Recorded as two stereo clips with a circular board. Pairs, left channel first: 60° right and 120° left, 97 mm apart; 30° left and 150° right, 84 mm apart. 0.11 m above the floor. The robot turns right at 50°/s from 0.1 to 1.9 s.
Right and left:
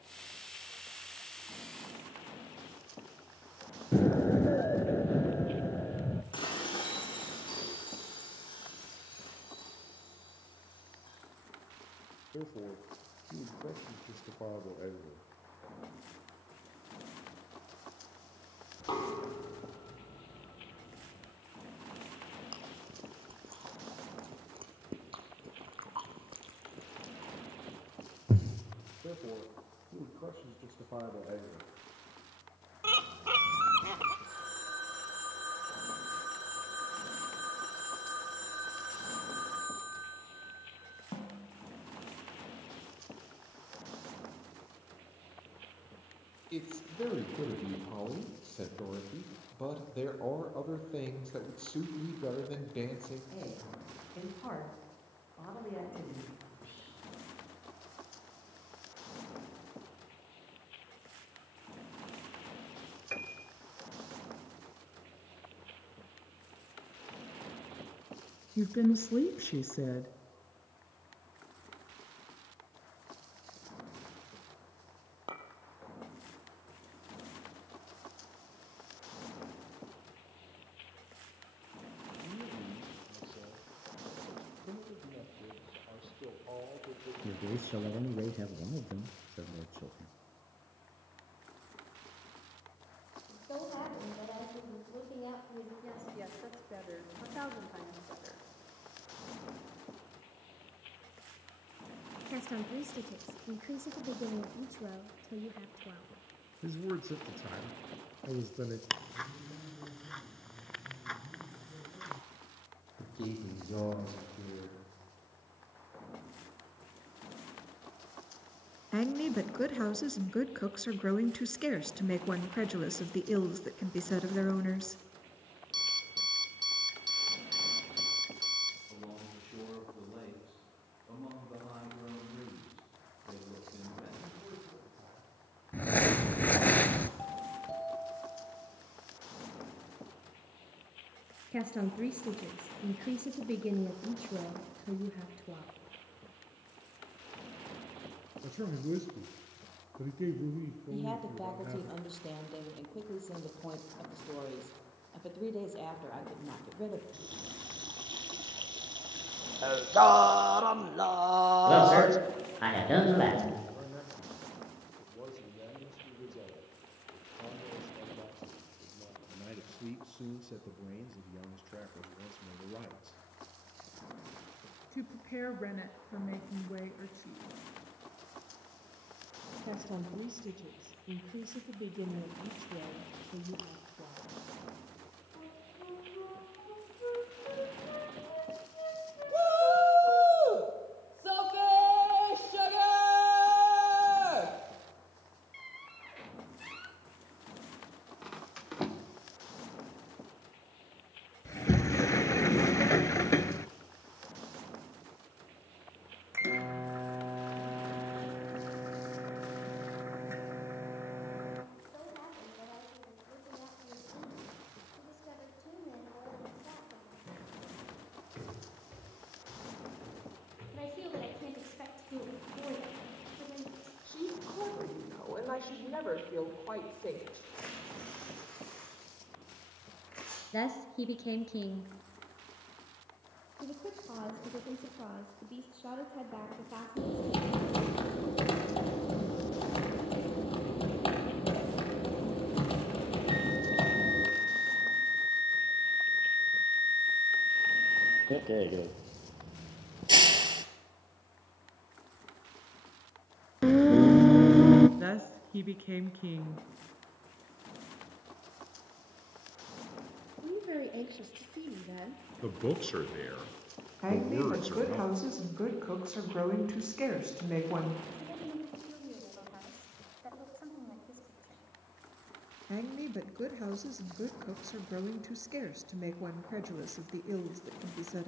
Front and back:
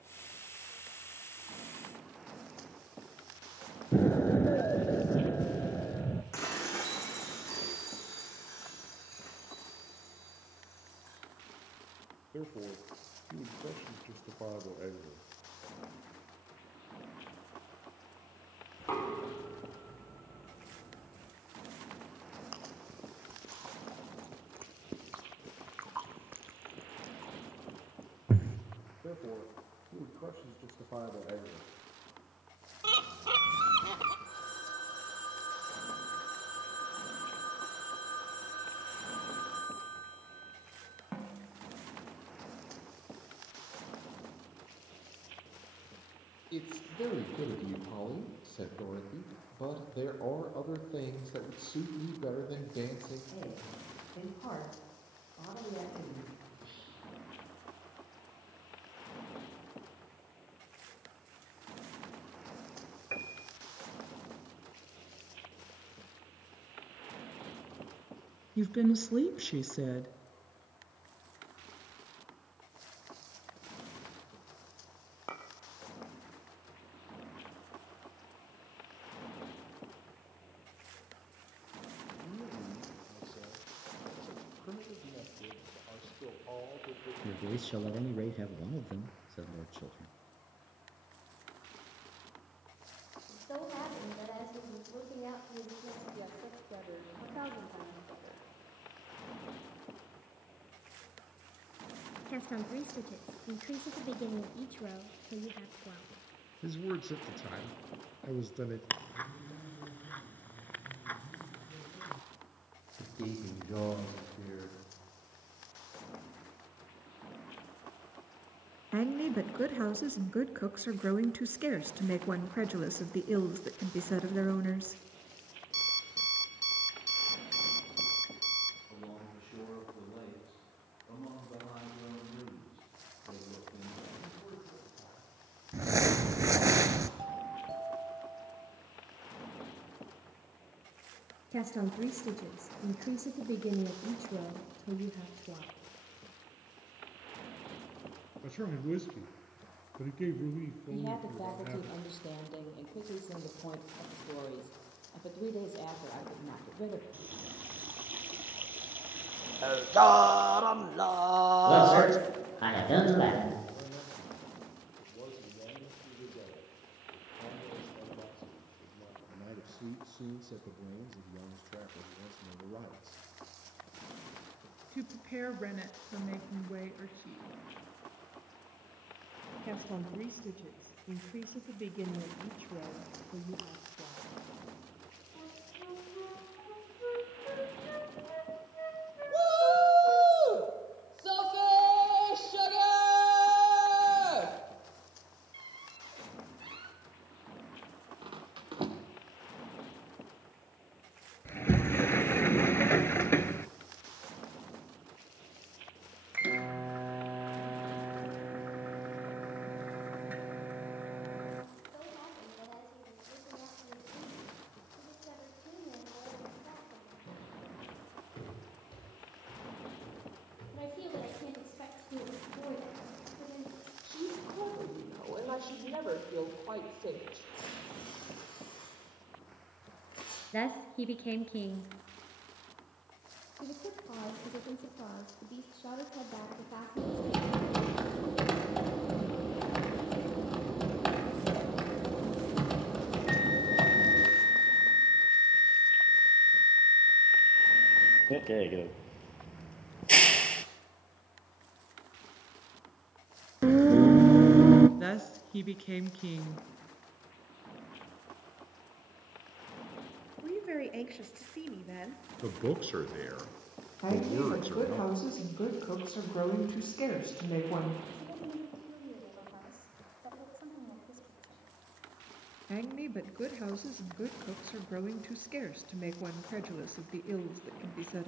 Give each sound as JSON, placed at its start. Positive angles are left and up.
{"t": 3.9, "sound": "an explosion", "azimuth_deg": -15, "distance_m": 0.9}
{"t": 6.3, "sound": "dishes clattering", "azimuth_deg": -25, "distance_m": 5.0}
{"t": 12.3, "sound": "a man speaking", "azimuth_deg": -100, "distance_m": 2.0}
{"t": 18.8, "sound": "knocking", "azimuth_deg": -25, "distance_m": 3.0}
{"t": 22.5, "sound": "chewing", "azimuth_deg": 145, "distance_m": 1.8}
{"t": 29.0, "sound": "a man speaking", "azimuth_deg": 160, "distance_m": 3.0}
{"t": 32.8, "sound": "a bird", "azimuth_deg": 180, "distance_m": 1.0}
{"t": 34.2, "sound": "a phone ringing", "azimuth_deg": 40, "distance_m": 6.5}
{"t": 41.1, "sound": "a snare drum", "azimuth_deg": -65, "distance_m": 7.0}
{"t": 46.5, "sound": "a man speaking", "azimuth_deg": 20, "distance_m": 3.5}
{"t": 53.3, "sound": "a man speaking", "azimuth_deg": 10, "distance_m": 9.5}
{"t": 56.5, "sound": "whispering", "azimuth_deg": -135, "distance_m": 5.0}
{"t": 63.1, "sound": "a piano", "azimuth_deg": 5, "distance_m": 0.9}
{"t": 68.6, "sound": "a woman speaking", "azimuth_deg": -70, "distance_m": 1.1}
{"t": 75.3, "sound": "a clink", "azimuth_deg": 85, "distance_m": 1.9}
{"t": 82.2, "sound": "a man speaking", "azimuth_deg": 110, "distance_m": 3.5}
{"t": 87.2, "sound": "a man speaking", "azimuth_deg": 115, "distance_m": 1.1}
{"t": 93.3, "sound": "a woman speaking", "azimuth_deg": -25, "distance_m": 7.5}
{"t": 95.8, "sound": "a woman speaking", "azimuth_deg": -160, "distance_m": 6.5}
{"t": 102.3, "sound": "a woman speaking", "azimuth_deg": 85, "distance_m": 1.5}
{"t": 106.6, "sound": "a man speaking", "azimuth_deg": 125, "distance_m": 1.2}
{"t": 108.9, "sound": "ticking", "azimuth_deg": 20, "distance_m": 0.7}
{"t": 113.0, "sound": "a man speaking", "azimuth_deg": -40, "distance_m": 6.0}
{"t": 118.9, "sound": "a woman speaking", "azimuth_deg": -140, "distance_m": 1.2}
{"t": 125.7, "sound": "an alarm clock", "azimuth_deg": 160, "distance_m": 1.7}
{"t": 128.9, "sound": "a man speaking", "azimuth_deg": 35, "distance_m": 9.0}
{"t": 134.2, "sound": "a man speaking", "azimuth_deg": 80, "distance_m": 10.0}
{"t": 135.7, "sound": "crumpling", "azimuth_deg": -125, "distance_m": 1.4}
{"t": 137.2, "sound": "a doorbell", "azimuth_deg": -135, "distance_m": 4.0}
{"t": 141.5, "sound": "a woman speaking", "azimuth_deg": -170, "distance_m": 2.0}
{"t": 148.4, "sound": "a man speaking", "azimuth_deg": 105, "distance_m": 1.9}
{"t": 150.9, "sound": "a woman speaking", "azimuth_deg": 25, "distance_m": 4.0}
{"t": 157.1, "sound": "a running tap", "azimuth_deg": 145, "distance_m": 1.6}
{"t": 159.6, "sound": "singing", "azimuth_deg": 170, "distance_m": 1.4}
{"t": 161.7, "sound": "a man speaking", "azimuth_deg": 20, "distance_m": 9.5}
{"t": 163.7, "sound": "a man speaking", "azimuth_deg": 35, "distance_m": 5.0}
{"t": 169.3, "sound": "a man speaking", "azimuth_deg": -160, "distance_m": 2.0}
{"t": 174.9, "sound": "a woman speaking", "azimuth_deg": -95, "distance_m": 2.0}
{"t": 179.6, "sound": "a woman speaking", "azimuth_deg": 145, "distance_m": 2.5}
{"t": 183.6, "sound": "chewing", "azimuth_deg": -65, "distance_m": 3.0}
{"t": 185.3, "sound": "a flute", "azimuth_deg": -30, "distance_m": 8.5}
{"t": 189.3, "sound": "a shout", "azimuth_deg": -175, "distance_m": 4.5}
{"t": 195.5, "sound": "a squeak", "azimuth_deg": -150, "distance_m": 3.0}
{"t": 201.4, "sound": "a sliding door", "azimuth_deg": -20, "distance_m": 0.5}
{"t": 206.3, "sound": "a microwave", "azimuth_deg": 155, "distance_m": 1.6}
{"t": 211.7, "sound": "a woman speaking", "azimuth_deg": -5, "distance_m": 7.0}
{"t": 217.2, "sound": "footsteps", "azimuth_deg": 40, "distance_m": 7.5}
{"t": 220.7, "sound": "a woman speaking", "azimuth_deg": 25, "distance_m": 6.0}
{"t": 224.0, "sound": "a woman speaking", "azimuth_deg": -135, "distance_m": 6.0}
{"t": 227.5, "sound": "tearing paper", "azimuth_deg": 20, "distance_m": 5.5}
{"t": 230.5, "sound": "a woman speaking", "azimuth_deg": -30, "distance_m": 1.9}
{"t": 233.6, "sound": "a woman speaking", "azimuth_deg": 40, "distance_m": 2.5}
{"t": 237.0, "sound": "typing on a keyboard", "azimuth_deg": -55, "distance_m": 3.5}
{"t": 243.3, "sound": "a flute", "azimuth_deg": 110, "distance_m": 5.5}
{"t": 248.3, "sound": "a rattle", "azimuth_deg": 100, "distance_m": 1.3}
{"t": 253.6, "sound": "singing", "azimuth_deg": -145, "distance_m": 0.5}
{"t": 255.0, "sound": "a woman speaking", "azimuth_deg": 110, "distance_m": 1.2}
{"t": 260.4, "sound": "a woman speaking", "azimuth_deg": 130, "distance_m": 2.5}
{"t": 262.4, "sound": "a man speaking", "azimuth_deg": -135, "distance_m": 1.4}
{"t": 264.0, "sound": "a woman speaking", "azimuth_deg": 40, "distance_m": 7.0}
{"t": 268.1, "sound": "a woman speaking", "azimuth_deg": -170, "distance_m": 7.5}
{"t": 272.7, "sound": "a woman speaking", "azimuth_deg": 150, "distance_m": 1.8}